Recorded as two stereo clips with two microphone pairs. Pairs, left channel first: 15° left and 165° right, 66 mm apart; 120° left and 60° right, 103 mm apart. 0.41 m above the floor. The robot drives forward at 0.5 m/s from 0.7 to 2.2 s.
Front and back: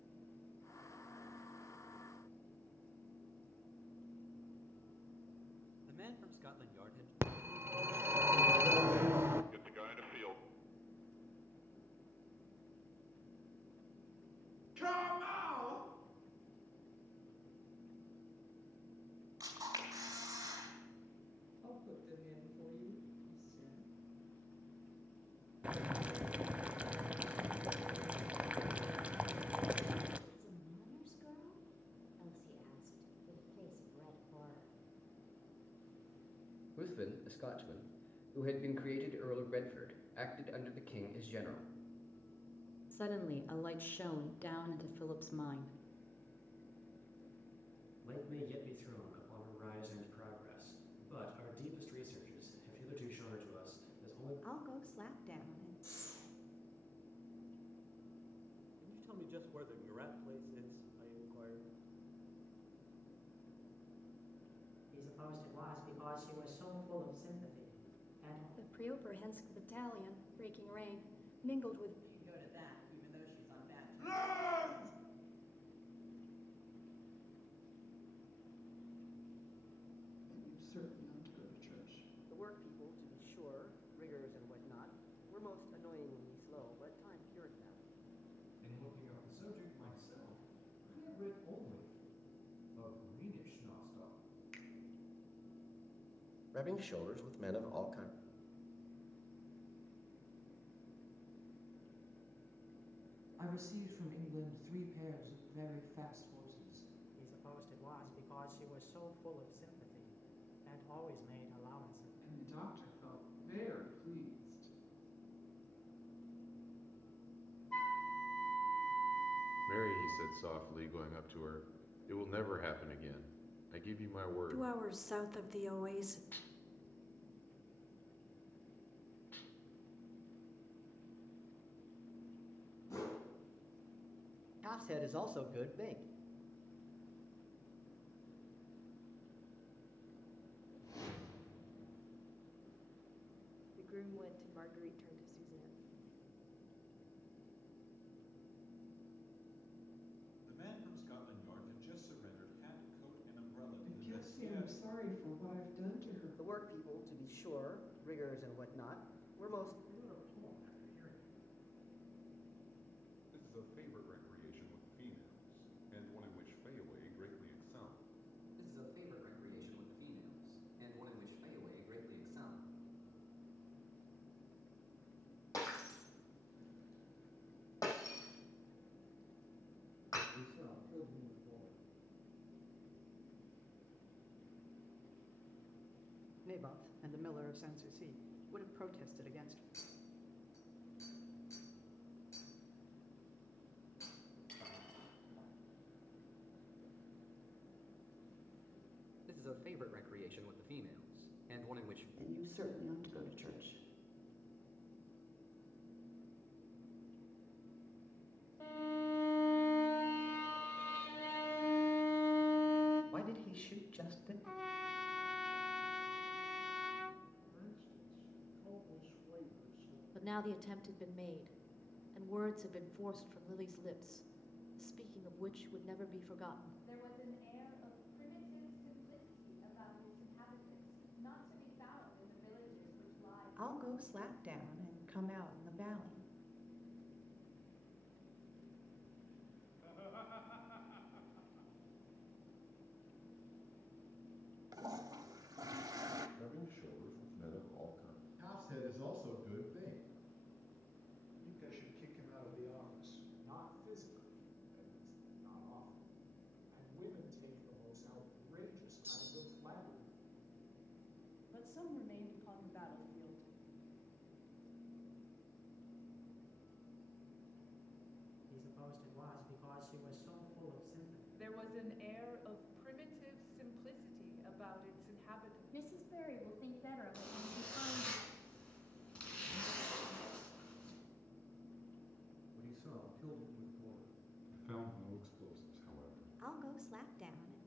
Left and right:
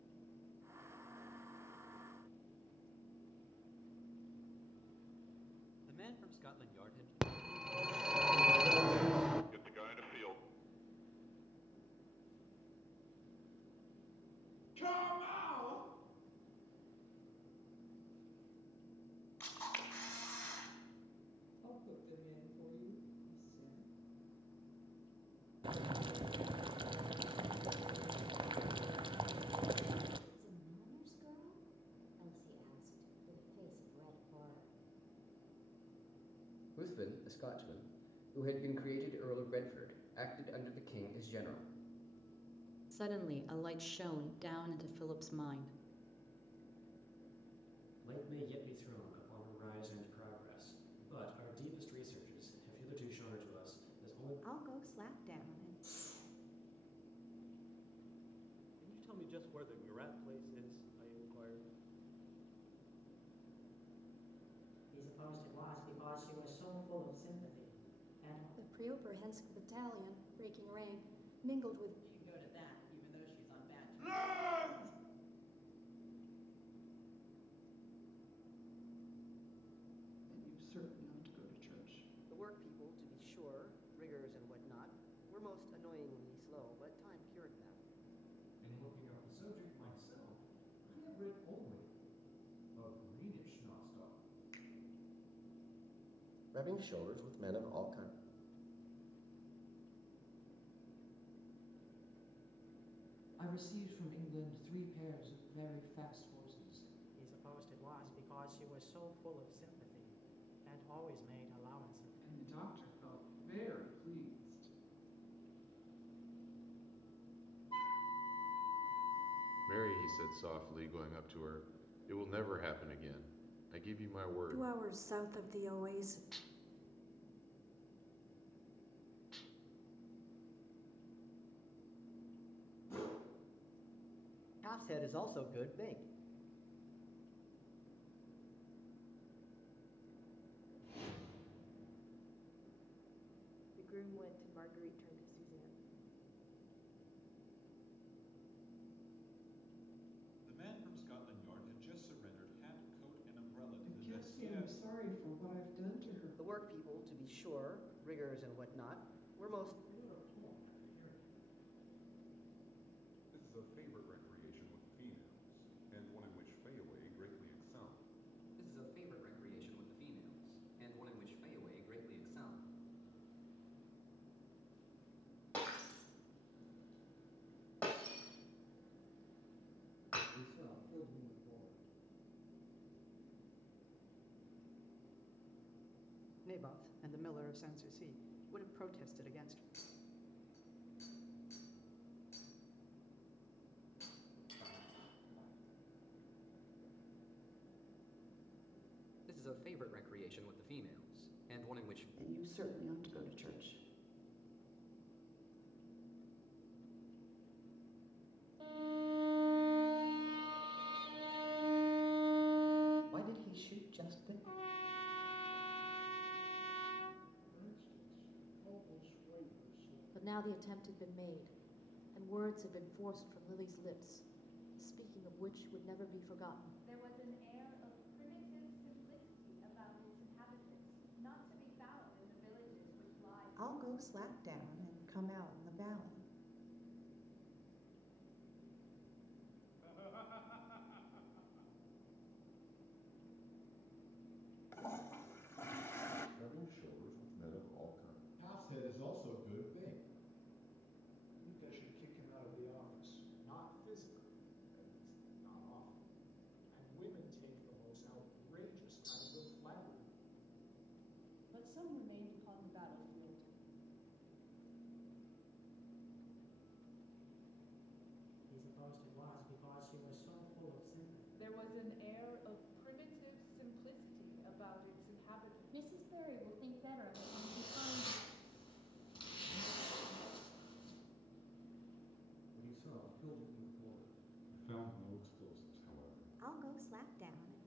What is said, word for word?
The man from Scotland Yard had... Get the guy in the field. Come out! I'll put them in for you, he said. It's a mother's girl? Elsie asked, with a face of red horror. Ruthven, a Scotchman, who had been created Earl of Redford, acted under the king as general. Suddenly, a light shone down into Philip's mind. Light may yet be thrown upon her rise and progress, but our deepest researches have hitherto shown her to us as only... I'll go slap down and... Can you tell me just where the Murat place is? I inquired. He supposed it was because she was so full of sympathy. And the Preoberhensk battalion, breaking rank, mingled with... She can go to that, even though she's on bad terms. You're certain not to go to church. The work people, to be sure, riggers and whatnot, were most annoyingly slow, but time cured them. And looking up the subject myself, I have read only a greenish Nostok. Rubbing shoulders with men of all kinds. I received from England three pairs of very fast horses. He supposed it was because she was so full of sympathy and always made allowances. And the doctor felt very pleased. Mary, he said softly, going up to her, it will never happen again. I give you my word. Two hours south of the oasis. Calf's head is also good baked. The groom went and Marguerite turned to Suzanne. The man from Scotland Yard had just surrendered hat, coat, and umbrella to the can't say I'm sorry for what I've done to her. The work people, to be sure, riggers and whatnot, were most... This is a favorite recreation with the females, and one in which Fayaway greatly excelled. This is a favorite recreation with the females, and one in which Fayaway greatly excelled. Naboth and the miller of Sanssouci would have protested against her. This is a favorite recreation with the females, and one in which... And you certainly ought to go to church. Why did he shoot just then? But now the attempt had been made, and words had been forced from Lily's lips, speaking of which would never be forgotten. There was an air of primitive simplicity about its inhabitants, not to be found in the villages which lie... I'll go slap down and come out in the valley. Rubbing shoulders with men of all kinds. Calf's head is also good baked. You guys should kick him out of the office. Not physically, at least not often. And women take the most outrageous kinds of flattery. But some remained upon the battlefield. He supposed it was because she was so full of sympathy. There was an air of primitive simplicity about its inhabitants. Missus Berry will think better of it when she finds it. What he saw killed him with water. He found no explosives, however. I'll go slap down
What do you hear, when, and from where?
5.9 s a man speaking: 175° right, 0.9 m
7.2 s a phone ringing: 145° right, 0.6 m
9.5 s a man speaking: 160° right, 0.9 m
14.8 s a shout: 115° left, 4.5 m
19.4 s a camera shutter: 175° right, 4 m
21.6 s a woman speaking: 120° left, 5 m
25.6 s boiling: 100° right, 0.5 m
30.3 s a woman speaking: 45° right, 1.5 m
36.8 s a man speaking: 80° left, 1.1 m
42.9 s a woman speaking: 35° left, 0.9 m
48.0 s a man speaking: 80° left, 4.5 m
54.4 s a woman speaking: 60° left, 0.8 m
55.8 s breathing: 65° left, 7.5 m
58.8 s a man speaking: 135° right, 1.2 m
64.9 s a man speaking: 125° left, 4.5 m
68.6 s a woman speaking: 30° right, 0.9 m
72.0 s a woman speaking: 145° left, 3 m
74.0 s a shout: 25° left, 2.5 m
80.3 s a woman speaking: 40° left, 3.5 m
82.3 s a man speaking: 35° left, 0.9 m
88.6 s a man speaking: 55° left, 6 m
94.5 s a finger snap: 95° left, 1.5 m
96.5 s a man speaking: 75° right, 1.2 m
103.4 s a woman speaking: 155° left, 3 m
107.2 s a man speaking: 15° left, 1.3 m
112.2 s a woman speaking: 55° left, 4.5 m
117.7 s a flute: 90° left, 2.5 m
119.7 s a man speaking: 5° left, 1.0 m
124.5 s a woman speaking: 85° right, 0.8 m
126.3 s dishes clattering: 35° left, 0.8 m
132.9 s a whoosh: 55° left, 4 m
134.6 s a man speaking: 170° left, 0.8 m
140.8 s a whoosh: 50° left, 4.5 m
143.8 s a woman speaking: 125° left, 1.0 m
150.4 s a man speaking: 35° left, 3 m
153.8 s a woman speaking: 60° left, 6 m
156.4 s a man speaking: 25° left, 1.3 m
159.9 s a man speaking: 125° left, 4.5 m
163.3 s a man speaking: 65° left, 1.3 m
168.6 s a man speaking: straight behind, 3.5 m
175.5 s breaking glass: 45° left, 4.5 m
180.3 s a man speaking: 90° left, 6.5 m
186.4 s a man speaking: 170° right, 0.8 m
189.7 s a clink: 55° left, 6 m
194.5 s dishes clattering: 90° left, 5.5 m
199.3 s a man speaking: 160° right, 1.2 m
202.2 s a woman speaking: 130° right, 1.9 m
208.6 s a violin: 30° right, 1.4 m
213.1 s a man speaking: 50° right, 1.9 m
214.4 s a trumpet: 115° left, 0.7 m
217.5 s a man speaking: 95° left, 5.5 m
220.1 s a woman speaking: 100° left, 1.0 m
226.8 s a woman speaking: 40° left, 2 m
233.6 s a woman speaking: 105° right, 1.1 m
239.8 s laughter: 65° left, 2 m
244.7 s a toilet flushing: 175° right, 0.7 m
246.4 s a man speaking: 70° left, 1.7 m
248.4 s a man speaking: 125° left, 5.5 m
251.4 s a man speaking: 105° left, 7 m
253.4 s a man speaking: 165° left, 4 m
259.0 s a bell: 150° left, 1.7 m
261.5 s a woman speaking: 25° right, 2.5 m
268.5 s a man speaking: 115° left, 4.5 m
271.4 s a woman speaking: 110° left, 2 m
275.7 s a woman speaking: 25° right, 2.5 m
277.1 s a zipper: 90° left, 3 m
282.6 s a man speaking: 110° left, 5 m
284.5 s a man speaking: 120° left, 3.5 m
286.4 s a woman speaking: 105° right, 0.9 m